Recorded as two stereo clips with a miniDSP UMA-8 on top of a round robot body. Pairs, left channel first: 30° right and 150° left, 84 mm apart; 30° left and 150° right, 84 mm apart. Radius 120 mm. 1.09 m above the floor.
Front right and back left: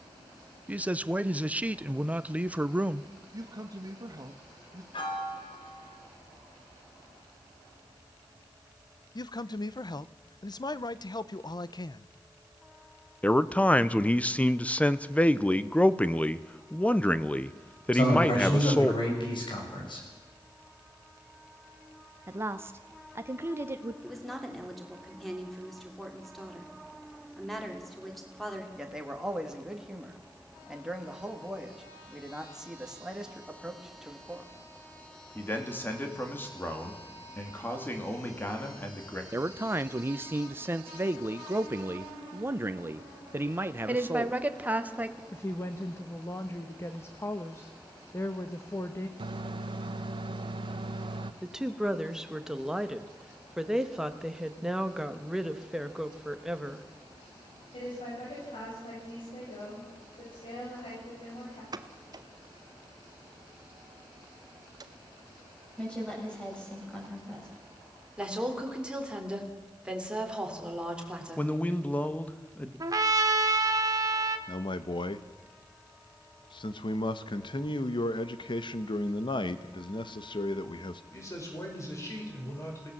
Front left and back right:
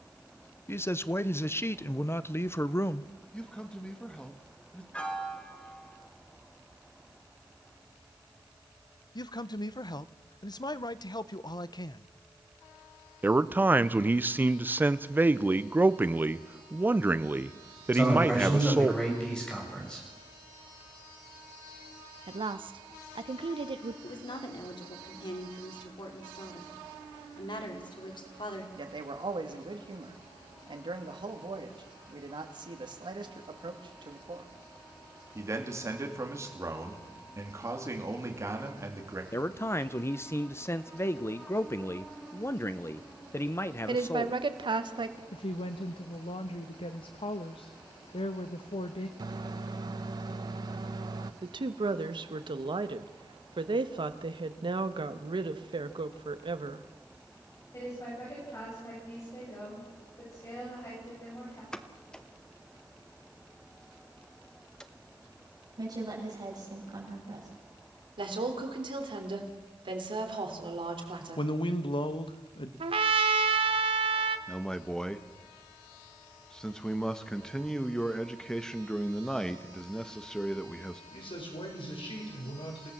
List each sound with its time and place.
0.7 s a man speaking: 80° left, 0.8 m
3.3 s a man speaking: 105° left, 1.9 m
4.9 s a piano: 45° right, 2 m
9.2 s a man speaking: straight ahead, 0.8 m
13.2 s a man speaking: 95° right, 0.9 m
17.9 s a man speaking: 50° right, 7 m
22.3 s a woman speaking: 150° right, 0.9 m
24.0 s a woman speaking: 60° left, 3 m
28.8 s a man speaking: 125° right, 2.5 m
35.4 s a man speaking: 95° right, 3 m
39.3 s a man speaking: 90° left, 0.7 m
43.9 s a woman speaking: 140° right, 1.5 m
45.3 s a woman speaking: 30° left, 1.1 m
49.2 s a microwave: 170° left, 0.8 m
51.4 s a woman speaking: 125° right, 1.2 m
57.7 s a woman speaking: 25° right, 7.5 m
61.7 s a pop: 110° left, 1.0 m
65.8 s a woman speaking: 110° right, 8 m
68.2 s a woman speaking: 130° right, 3.5 m
71.4 s a man speaking: 40° left, 1.4 m
72.8 s a trumpet: 160° right, 0.9 m
74.5 s a man speaking: 55° right, 1.1 m
81.1 s a man speaking: 25° left, 5.5 m